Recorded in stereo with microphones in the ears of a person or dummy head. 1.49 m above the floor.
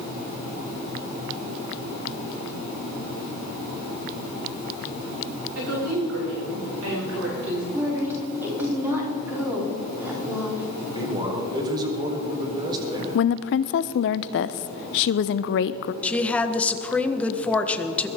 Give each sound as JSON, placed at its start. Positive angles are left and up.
{"t": 5.5, "sound": "a woman speaking", "side_deg": -85, "distance_m": 5.5}
{"t": 7.7, "sound": "a woman speaking", "side_deg": -5, "distance_m": 4.0}
{"t": 10.9, "sound": "a man speaking", "side_deg": -30, "distance_m": 4.0}
{"t": 13.2, "sound": "a woman speaking", "side_deg": 65, "distance_m": 0.6}
{"t": 16.0, "sound": "a woman speaking", "side_deg": 5, "distance_m": 1.1}